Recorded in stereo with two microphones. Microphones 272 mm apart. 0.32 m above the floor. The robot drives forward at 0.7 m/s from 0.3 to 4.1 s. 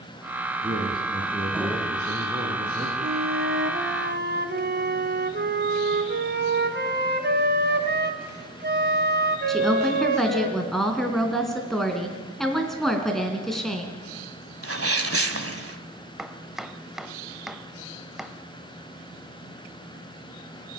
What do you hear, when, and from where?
0.6 s a man speaking: 20° right (ahead or behind), 3.5 m; by 2.9 s 15° right (ahead or behind), 5 m
3.0 s a flute: 55° right (ahead or behind), 1.2 m; by 10.5 s 40° right (ahead or behind), 1.6 m
9.5 s a woman speaking: centre (ahead or behind), 3 m
14.6 s a sneeze: 55° right (ahead or behind), 1.8 m
16.2 s chopping: centre (ahead or behind), 0.9 m